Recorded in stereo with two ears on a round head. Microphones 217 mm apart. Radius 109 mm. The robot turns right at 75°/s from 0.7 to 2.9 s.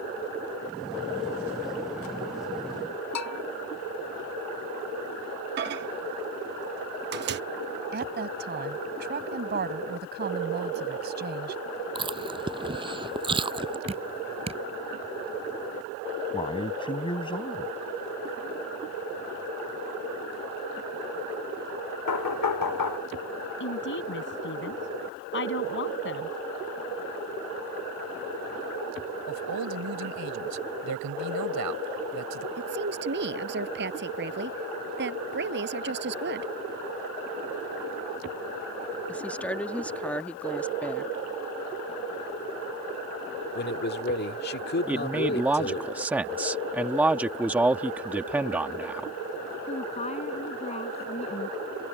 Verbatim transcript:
At that time, truck and barter were the common modes of exchange. Why two years old? Indeed, Miss Stevens. I don't want them. Of all the Newton agents, there can be no doubt that... The it seems to me, observed Patsy gravely, that Brayley's are just as good. As he started his car, he glanced back. When it was ready, she could It not made logical sense, and logic was all he could depend on now.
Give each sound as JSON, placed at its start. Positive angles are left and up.
{"t": 3.1, "sound": "a bell", "side_deg": 75}
{"t": 5.6, "sound": "a microwave", "side_deg": -45}
{"t": 7.9, "sound": "a woman speaking", "side_deg": -40}
{"t": 11.9, "sound": "chewing", "side_deg": -20}
{"t": 13.9, "sound": "dripping", "side_deg": -25}
{"t": 16.3, "sound": "a man speaking", "side_deg": 20}
{"t": 22.1, "sound": "knocking", "side_deg": 70}
{"t": 23.6, "sound": "a woman speaking", "side_deg": 50}
{"t": 29.3, "sound": "a man speaking", "side_deg": -75}
{"t": 32.6, "sound": "a woman speaking", "side_deg": -45}
{"t": 39.1, "sound": "a woman speaking", "side_deg": 5}
{"t": 43.5, "sound": "a man speaking", "side_deg": 40}
{"t": 44.9, "sound": "a man speaking", "side_deg": -5}
{"t": 49.7, "sound": "a woman speaking", "side_deg": 25}